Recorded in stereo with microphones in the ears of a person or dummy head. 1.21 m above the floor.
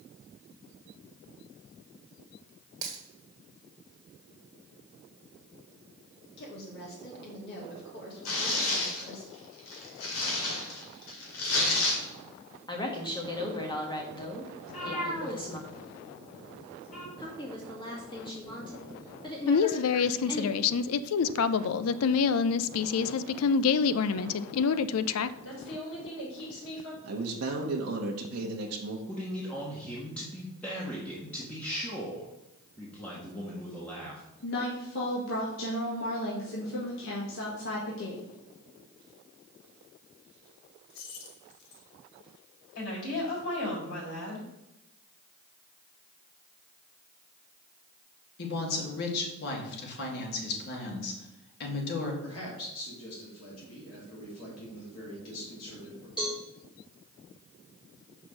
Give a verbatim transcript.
Kit was arrested, and the note, of course, was I reckon she'll get over it all right, though, he added with a smile. Coffee was the last thing she wanted. From these various considerations, it seems probable that the male in this species has become gaily ornamented in order to attract... That's the only thing that keeps me from... I was bound in honor to pay the next morning. Putting it on him to be buried in, to be sure, replied the woman with a laugh. Nightfall brought General Marlanx from the camps outside the gate. An idea of my own, my lad. He wants a rich wife to finance his plans, and Medora... Perhaps, suggested Fledgeby, after reflecting with a very disconcerted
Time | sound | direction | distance
2.8 | a dropped coin | 25° right (ahead or behind) | 1.5 m
6.4 | a woman speaking | 60° left (ahead or behind) | 3 m
8.2 | tearing paper | 70° left (ahead or behind) | 2.0 m
12.7 | a woman speaking | 25° left (ahead or behind) | 1.4 m
14.6 | a cat meowing | 40° left (ahead or behind) | 2.5 m
17.2 | a woman speaking | 25° left (ahead or behind) | 2 m
19.5 | a woman speaking | 75° left (ahead or behind) | 0.5 m
25.4 | a woman speaking | 65° left (ahead or behind) | 4 m
27.0 | a man speaking | 75° right (ahead or behind) | 1.1 m
29.1 | a man speaking | 10° left (ahead or behind) | 1.3 m
34.4 | a woman speaking | 65° left (ahead or behind) | 1.8 m
40.9 | keys jangling | 75° left (ahead or behind) | 1.1 m
42.8 | a woman speaking | 75° left (ahead or behind) | 4.5 m
48.4 | a woman speaking | 55° left (ahead or behind) | 2 m
52.2 | a man speaking | 80° left | 3.5 m
56.2 | a cowbell | 25° left (ahead or behind) | 2 m